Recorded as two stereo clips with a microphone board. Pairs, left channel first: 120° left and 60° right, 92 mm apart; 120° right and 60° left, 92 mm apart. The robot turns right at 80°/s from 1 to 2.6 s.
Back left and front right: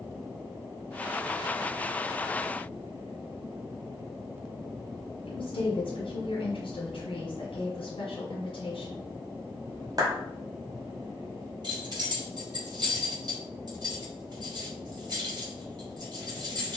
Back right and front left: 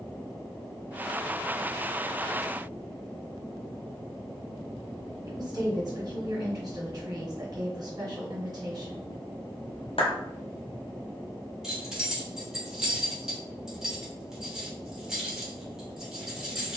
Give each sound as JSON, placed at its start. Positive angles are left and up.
{"t": 5.3, "sound": "a woman speaking", "azimuth_deg": 115, "distance_m": 1.1}
{"t": 10.0, "sound": "a clap", "azimuth_deg": -110, "distance_m": 0.9}
{"t": 11.6, "sound": "keys jangling", "azimuth_deg": -20, "distance_m": 1.3}